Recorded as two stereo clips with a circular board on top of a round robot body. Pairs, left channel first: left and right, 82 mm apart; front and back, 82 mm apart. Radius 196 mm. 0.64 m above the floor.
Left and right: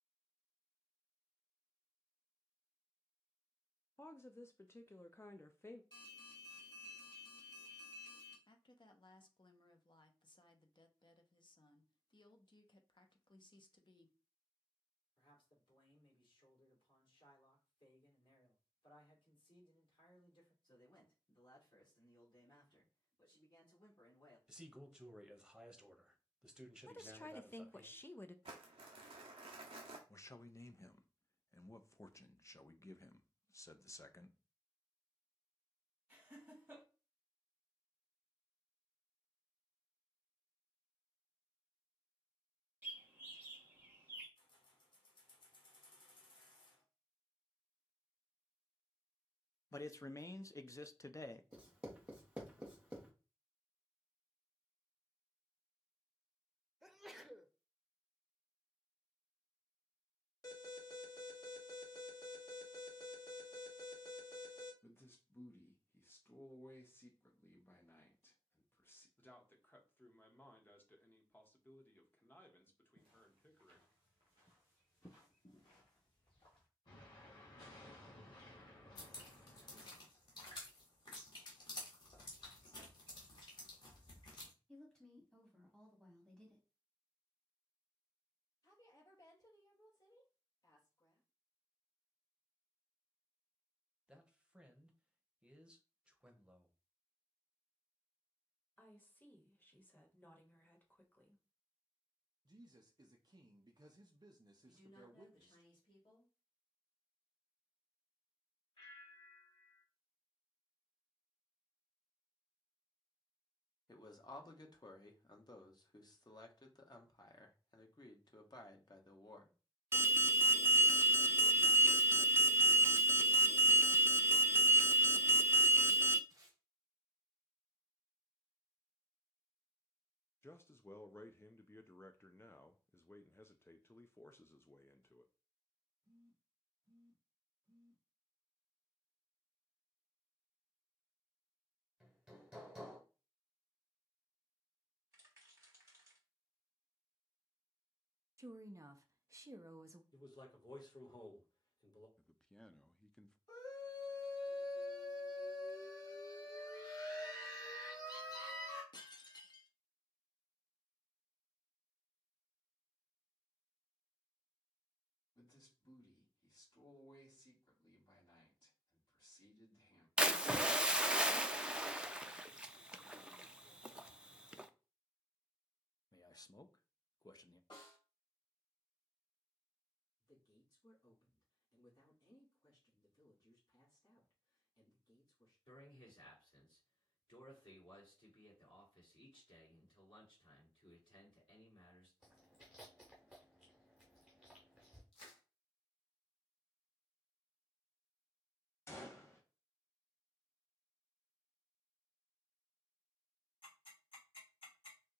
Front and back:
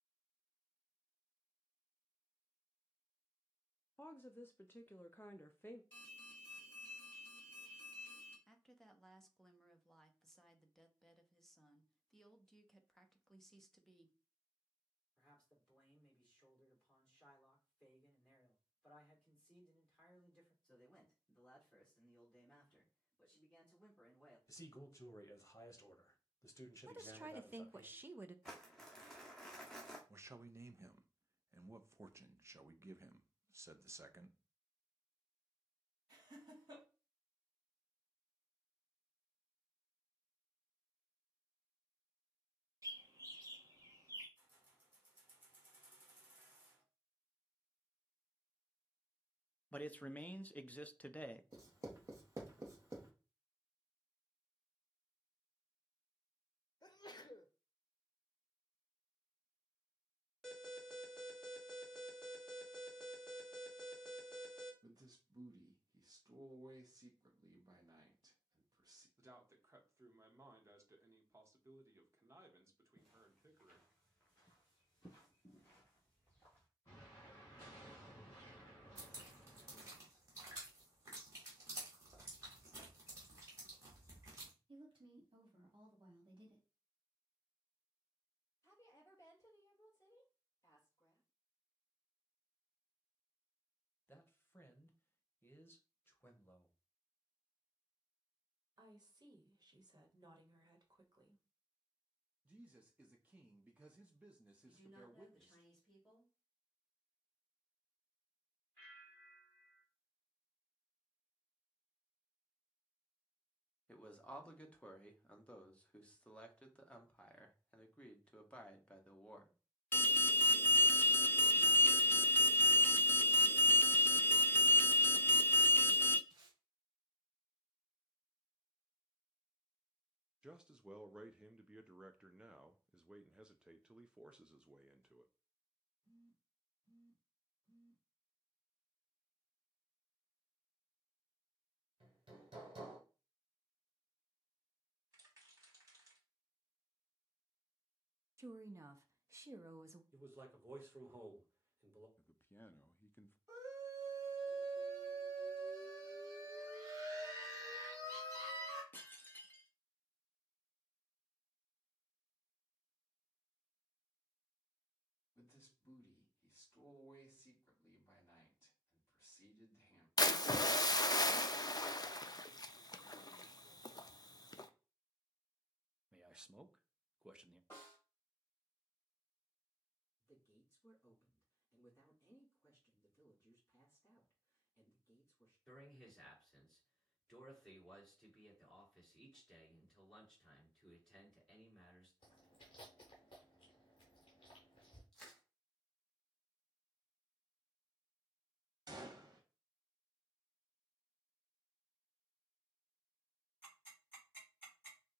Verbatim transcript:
Hogs of this particular kind are famous. After that last glimmer of life beside the deathbed of his son, the old Duke had practically ceased to be. Perhaps the blame may be shouldered upon Shylock, Fagin, and Ariel, but I had conceived an entirely different... So they went, the lad first and the old dame after, but she began to whimper and wail. To see gold jewelry of the highest order, the student should examine... Let us try to think what she would have... What shall we name him, and what fortune shall we give him? Said the second. But its remains exist today. With this booty, he stole away secretly by night and perceived the doubt that crept through my mind as to any possibility of connivance between her and Pickering. He looked me over all the while they did it. Have you ever been to the Emerald City? Asked Grant. That friend is Twemlow. I see, she said, nodding her head quickly. Jesus is a king because his business is to bear witness. You do not know the Chinese people? It was obligatory on those who selected the empire and agreed to abide by the war. Just as well rate him to be a director now as wait and hesitate till he forces his way into it. Sure enough, Shiro was a... It was like a voice from home. And below at the piano, he can... With this booty, he stole away secretly by night and proceeded to hamper. May I smoke? Question the... The gates were opened, and without any question the villagers passed out, and the gates were... During his absence, Dorothy was to be at the office each day until lunchtime to attend to any matters...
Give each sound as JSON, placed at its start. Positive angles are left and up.
{"t": 4.0, "sound": "a woman speaking", "azimuth_deg": 50, "distance_m": 0.6}
{"t": 5.9, "sound": "an alarm", "azimuth_deg": 65, "distance_m": 3.0}
{"t": 8.5, "sound": "a woman speaking", "azimuth_deg": 85, "distance_m": 0.9}
{"t": 15.2, "sound": "a man speaking", "azimuth_deg": 80, "distance_m": 2.5}
{"t": 20.6, "sound": "a man speaking", "azimuth_deg": 75, "distance_m": 2.5}
{"t": 24.5, "sound": "a man speaking", "azimuth_deg": -10, "distance_m": 1.1}
{"t": 26.9, "sound": "a woman speaking", "azimuth_deg": 135, "distance_m": 0.7}
{"t": 28.4, "sound": "crumpling", "azimuth_deg": -85, "distance_m": 0.5}
{"t": 30.1, "sound": "a man speaking", "azimuth_deg": 135, "distance_m": 0.7}
{"t": 36.1, "sound": "laughter", "azimuth_deg": -155, "distance_m": 2.0}
{"t": 42.8, "sound": "a bird", "azimuth_deg": -150, "distance_m": 1.5}
{"t": 44.4, "sound": "keys jangling", "azimuth_deg": 110, "distance_m": 1.4}
{"t": 49.7, "sound": "a man speaking", "azimuth_deg": 65, "distance_m": 0.6}
{"t": 51.5, "sound": "writing", "azimuth_deg": -160, "distance_m": 1.3}
{"t": 56.8, "sound": "a sneeze", "azimuth_deg": 0, "distance_m": 0.8}
{"t": 60.4, "sound": "an alarm", "azimuth_deg": 85, "distance_m": 2.0}
{"t": 64.8, "sound": "a man speaking", "azimuth_deg": 150, "distance_m": 0.9}
{"t": 69.2, "sound": "a man speaking", "azimuth_deg": 145, "distance_m": 1.3}
{"t": 73.0, "sound": "footsteps", "azimuth_deg": -90, "distance_m": 1.8}
{"t": 76.8, "sound": "an explosion", "azimuth_deg": 55, "distance_m": 1.7}
{"t": 79.0, "sound": "dripping", "azimuth_deg": 125, "distance_m": 1.1}
{"t": 84.7, "sound": "a woman speaking", "azimuth_deg": 180, "distance_m": 1.4}
{"t": 88.6, "sound": "a woman speaking", "azimuth_deg": 50, "distance_m": 3.0}
{"t": 94.1, "sound": "a man speaking", "azimuth_deg": -25, "distance_m": 1.2}
{"t": 98.8, "sound": "a woman speaking", "azimuth_deg": 155, "distance_m": 1.3}
{"t": 102.5, "sound": "a man speaking", "azimuth_deg": -110, "distance_m": 0.7}
{"t": 104.6, "sound": "a woman speaking", "azimuth_deg": 90, "distance_m": 2.5}
{"t": 108.8, "sound": "a bell", "azimuth_deg": 70, "distance_m": 3.0}
{"t": 113.9, "sound": "a man speaking", "azimuth_deg": 70, "distance_m": 1.2}
{"t": 119.9, "sound": "an alarm", "azimuth_deg": -45, "distance_m": 0.6}
{"t": 126.3, "sound": "tape being pulled", "azimuth_deg": -140, "distance_m": 0.6}
{"t": 130.4, "sound": "a man speaking", "azimuth_deg": 110, "distance_m": 0.6}
{"t": 136.0, "sound": "a phone buzzing", "azimuth_deg": -135, "distance_m": 1.9}
{"t": 142.0, "sound": "hammering", "azimuth_deg": -170, "distance_m": 1.3}
{"t": 145.1, "sound": "a rattle", "azimuth_deg": -140, "distance_m": 2.0}
{"t": 148.4, "sound": "a woman speaking", "azimuth_deg": -135, "distance_m": 0.8}
{"t": 150.1, "sound": "a man speaking", "azimuth_deg": 120, "distance_m": 1.3}
{"t": 152.2, "sound": "a man speaking", "azimuth_deg": 20, "distance_m": 0.6}
{"t": 153.5, "sound": "a scream", "azimuth_deg": 125, "distance_m": 1.5}
{"t": 158.9, "sound": "dishes clattering", "azimuth_deg": 65, "distance_m": 0.7}
{"t": 165.3, "sound": "a man speaking", "azimuth_deg": 60, "distance_m": 3.0}
{"t": 170.2, "sound": "a splash", "azimuth_deg": -10, "distance_m": 0.5}
{"t": 176.1, "sound": "a man speaking", "azimuth_deg": 105, "distance_m": 0.7}
{"t": 177.7, "sound": "a snare drum", "azimuth_deg": 60, "distance_m": 3.0}
{"t": 180.2, "sound": "a man speaking", "azimuth_deg": 55, "distance_m": 3.0}
{"t": 185.7, "sound": "a man speaking", "azimuth_deg": 85, "distance_m": 3.5}
{"t": 192.2, "sound": "chewing", "azimuth_deg": 0, "distance_m": 0.5}
{"t": 195.1, "sound": "crushing", "azimuth_deg": 85, "distance_m": 1.1}
{"t": 198.9, "sound": "a gunshot", "azimuth_deg": 145, "distance_m": 1.3}
{"t": 203.6, "sound": "ticking", "azimuth_deg": 75, "distance_m": 3.0}